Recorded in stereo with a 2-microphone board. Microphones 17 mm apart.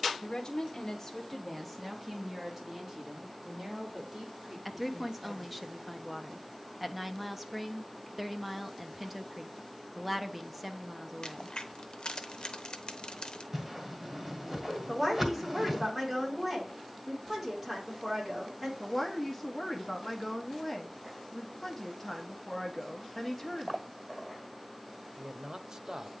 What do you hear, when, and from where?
0.2 s a woman speaking: 55° left (ahead or behind), 1.4 m; by 5.7 s 35° right (ahead or behind), 4.5 m
4.7 s a woman speaking: 5° right (ahead or behind), 0.8 m
11.2 s a crack: 55° left (ahead or behind), 0.7 m
13.5 s a whoosh: 20° right (ahead or behind), 1.5 m
14.9 s a woman speaking: 20° right (ahead or behind), 4 m
18.8 s a woman speaking: 15° left (ahead or behind), 1.0 m
25.2 s a man speaking: 40° right (ahead or behind), 0.7 m